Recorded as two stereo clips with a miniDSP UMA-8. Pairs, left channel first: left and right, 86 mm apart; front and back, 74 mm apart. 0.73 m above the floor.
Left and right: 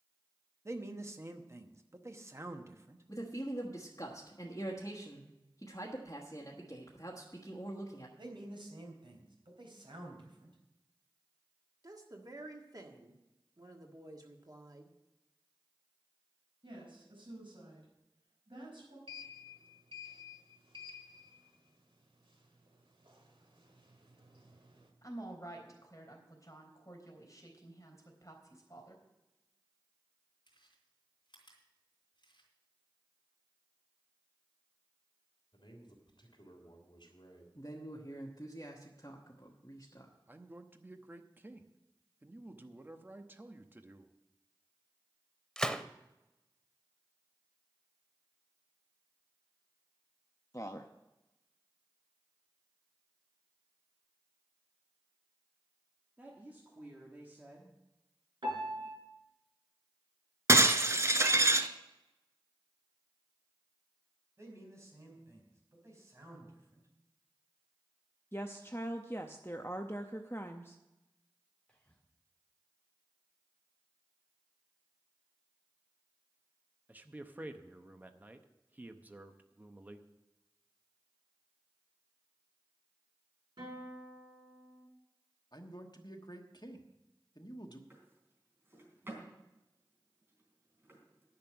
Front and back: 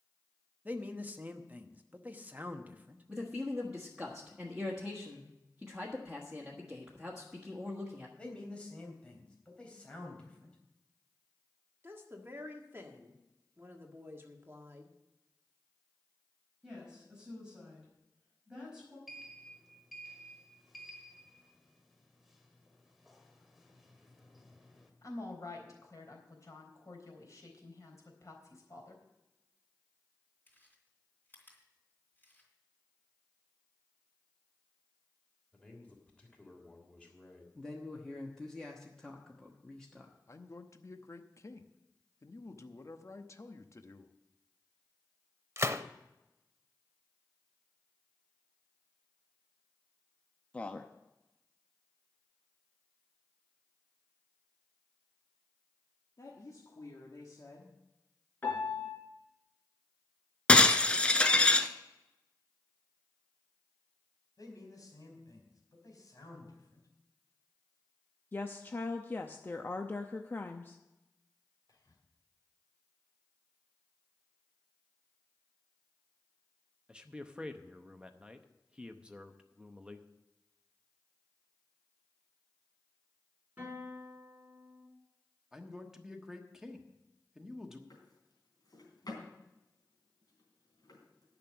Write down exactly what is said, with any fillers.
They mean the same things, but they sound different. With a feeling of disgust and irritation, he tried to pass in at the gate without speaking or looking at them. They mean the same things, but they sound different. That's the very thing, one of the boys replied. Yes, a suicide. That's what... I'm all right, declared Uncle John, cordially shaking hands with Patsy's father. The name of the particular one was Ray. Then you'll hear enthusiastic talk about restock. I'm going to be a great king, and you will do whatever I tell you to do. Father. That is queer, they said. They mean the same things, but they sound different. Yes, child, yes, there are darker crimes. I should be afraid in your room at night, he observed gloomily. I'm going to be a great king, and you will do...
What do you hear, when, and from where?
0.7 s a man speaking: 125° right, 1.0 m
3.1 s a man speaking: 105° left, 1.4 m
8.2 s a man speaking: 75° right, 3.5 m
11.8 s a woman speaking: 125° right, 1.6 m
16.6 s a woman speaking: 100° right, 5.5 m
19.1 s a sliding door: 95° right, 1.7 m
25.0 s a woman speaking: 40° left, 3.5 m
30.5 s chewing: 65° left, 3 m
35.5 s a man speaking: 70° left, 3 m
37.5 s a man speaking: 80° left, 1.2 m
40.3 s a man speaking: 30° right, 0.8 m
45.6 s a gunshot: 170° left, 0.6 m
50.5 s a man speaking: 60° left, 0.5 m
56.2 s a woman speaking: 25° right, 1.6 m
58.4 s a piano: 65° right, 4.5 m
60.5 s breaking glass: 70° right, 0.8 m
64.4 s a man speaking: 35° right, 4.5 m
68.3 s a woman speaking: 45° left, 0.6 m
71.7 s whispering: 15° left, 2.5 m
76.9 s a man speaking: 125° right, 0.7 m
83.6 s a guitar: 115° right, 5 m
85.5 s a man speaking: 100° left, 1.2 m
87.9 s a drawer: 30° right, 3.5 m